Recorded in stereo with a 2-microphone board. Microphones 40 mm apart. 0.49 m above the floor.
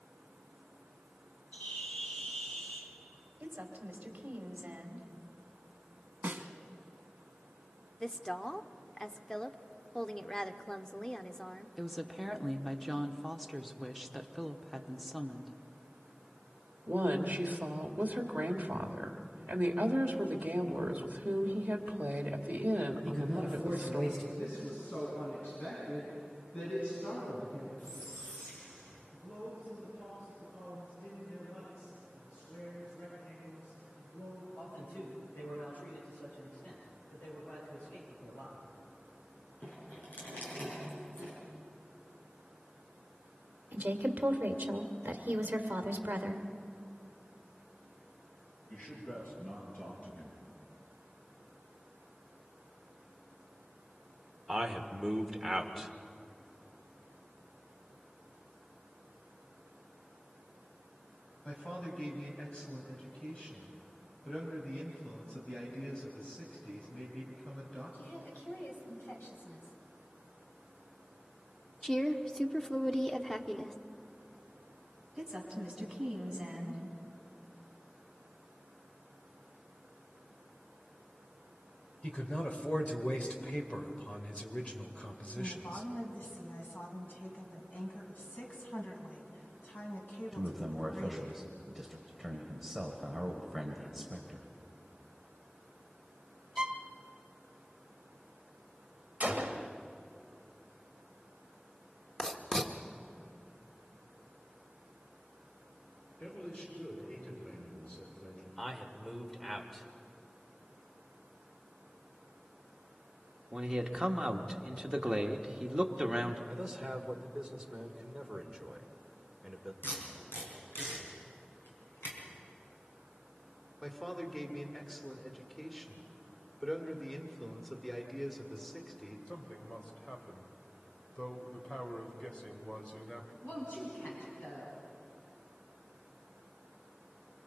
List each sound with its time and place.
1.5 s a bird: 45° left (ahead or behind), 2 m
3.4 s a woman speaking: 45° right (ahead or behind), 2.5 m
6.2 s a snare drum: 45° right (ahead or behind), 1.5 m
8.0 s a woman speaking: 15° left (ahead or behind), 0.8 m
11.8 s a woman speaking: centre (ahead or behind), 1.1 m
16.9 s a woman speaking: 45° right (ahead or behind), 1.7 m
23.0 s a man speaking: 20° left (ahead or behind), 7 m
24.4 s a woman speaking: 75° left (ahead or behind), 4.5 m
27.8 s a squeak: 65° left (ahead or behind), 7.5 m
29.1 s a man speaking: 80° left, 7.5 m
34.6 s a man speaking: 55° left (ahead or behind), 9.5 m
39.6 s dripping: 55° left (ahead or behind), 7.5 m
43.7 s a woman speaking: 55° right (ahead or behind), 1.6 m
48.7 s a man speaking: 65° left (ahead or behind), 6.5 m
54.5 s a man speaking: 15° right (ahead or behind), 1.4 m
61.5 s a man speaking: 25° left (ahead or behind), 3 m
67.9 s a woman speaking: 65° left (ahead or behind), 3.5 m
71.8 s a woman speaking: 15° left (ahead or behind), 0.9 m
75.2 s a woman speaking: 20° right (ahead or behind), 4 m
82.0 s a man speaking: 35° left (ahead or behind), 2 m
85.3 s a woman speaking: 60° left (ahead or behind), 3.5 m
90.3 s a man speaking: 10° right (ahead or behind), 1.8 m
96.6 s a violin: 25° right (ahead or behind), 1.1 m
99.2 s a gunshot: 40° right (ahead or behind), 1.7 m
102.2 s writing: 15° left (ahead or behind), 1.4 m
106.2 s a man speaking: 45° left (ahead or behind), 7 m
108.6 s a man speaking: centre (ahead or behind), 1.9 m
113.5 s a man speaking: 25° right (ahead or behind), 1.2 m
116.5 s a man speaking: 20° right (ahead or behind), 1.8 m
119.8 s tape being pulled: 75° left (ahead or behind), 4 m
123.8 s a man speaking: 10° left (ahead or behind), 1.7 m
129.3 s a man speaking: 25° left (ahead or behind), 2.5 m
133.4 s a woman speaking: 50° left (ahead or behind), 4.5 m